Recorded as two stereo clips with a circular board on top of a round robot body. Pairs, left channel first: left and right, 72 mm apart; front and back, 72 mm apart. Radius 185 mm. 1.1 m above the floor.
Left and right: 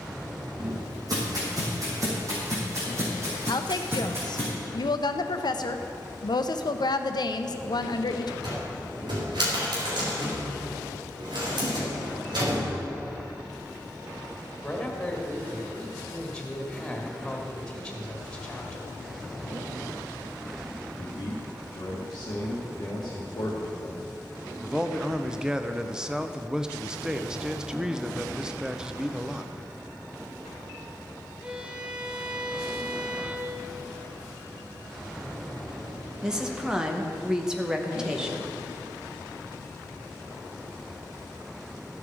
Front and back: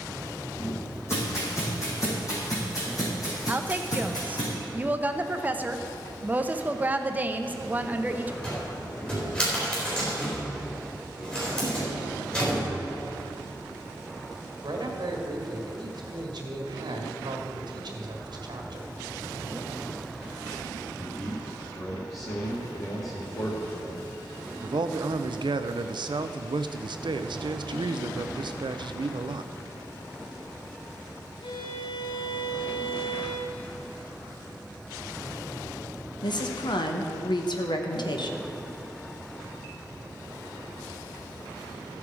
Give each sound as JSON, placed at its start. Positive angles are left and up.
{"t": 0.6, "sound": "footsteps", "azimuth_deg": -55, "distance_m": 4.5}
{"t": 3.5, "sound": "a woman speaking", "azimuth_deg": 110, "distance_m": 0.7}
{"t": 8.4, "sound": "a cupboard door", "azimuth_deg": -75, "distance_m": 4.0}
{"t": 14.6, "sound": "a man speaking", "azimuth_deg": 170, "distance_m": 1.8}
{"t": 21.0, "sound": "a man speaking", "azimuth_deg": 55, "distance_m": 1.8}
{"t": 24.6, "sound": "a man speaking", "azimuth_deg": -170, "distance_m": 0.6}
{"t": 31.4, "sound": "a violin", "azimuth_deg": -15, "distance_m": 0.5}
{"t": 36.2, "sound": "a woman speaking", "azimuth_deg": -10, "distance_m": 1.3}